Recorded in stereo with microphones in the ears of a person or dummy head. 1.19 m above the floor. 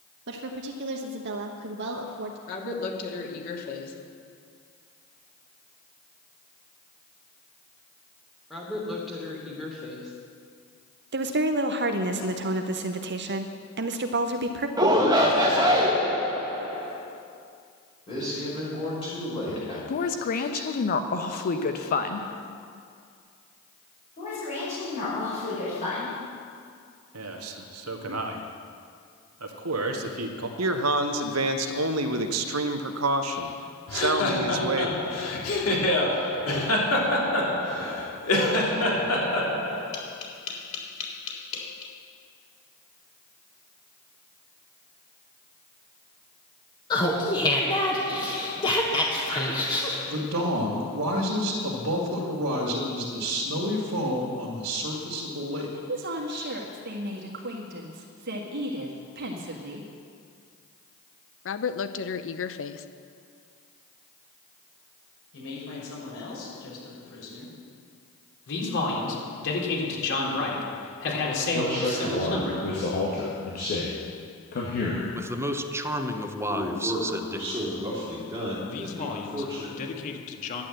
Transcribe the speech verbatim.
But for particulars Isabella could well afford to... Robert looked at her eager face. Robert looked at her eager face. There was very little heartiness in the tone of this invitation, and Mister Balderby purposed... This came in more too late. Bora's grandchildren are awfully good fun. Bora's grandchildren are awfully good fun. Yes, so can I. Of course, if you call... Here Hans advanced only with extreme precaution, sounding his way. Yeah. Oh, yeah, that, that, that's funny. The dawn rises above the horizon as the snowy foam on the surface of the lake. It was on shirts they made acquaintance, said Edith pensively. Robert looked at her eager face. You may find someone else, suggested the prisoner. These volumes, dedicated to John Bright, have had a sale of a simple number. Mister Halter and say, come here. With the most charming of wives, said Dick. So roughly done. These volumes, dedicated to John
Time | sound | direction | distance
0.3 | a woman speaking | 60° right (ahead or behind) | 1.0 m
2.5 | a woman speaking | 50° left (ahead or behind) | 2.5 m
8.5 | a woman speaking | centre (ahead or behind) | 2.5 m
11.1 | a woman speaking | 55° right (ahead or behind) | 0.7 m
14.8 | a shout | 20° right (ahead or behind) | 1.9 m
18.1 | a man speaking | 30° left (ahead or behind) | 6 m
19.9 | a woman speaking | 50° left (ahead or behind) | 1.0 m
24.2 | a woman speaking | 45° left (ahead or behind) | 6 m
27.1 | a man speaking | 80° right | 1.4 m
30.6 | a man speaking | 85° right | 0.9 m
33.9 | laughter | 80° left | 3 m
39.9 | tapping | 40° left (ahead or behind) | 3.5 m
46.9 | laughter | 25° left (ahead or behind) | 1.4 m
50.1 | a man speaking | 65° right (ahead or behind) | 2.5 m
55.7 | a woman speaking | 60° right (ahead or behind) | 1.8 m
61.5 | a woman speaking | 65° left (ahead or behind) | 0.7 m
65.3 | a woman speaking | 75° left (ahead or behind) | 6 m
68.5 | a man speaking | 70° left (ahead or behind) | 4 m
71.5 | a man speaking | 50° left (ahead or behind) | 1.9 m
75.1 | a man speaking | 15° right (ahead or behind) | 0.8 m
76.5 | a man speaking | 10° right (ahead or behind) | 3 m
78.7 | a man speaking | 45° left (ahead or behind) | 1.6 m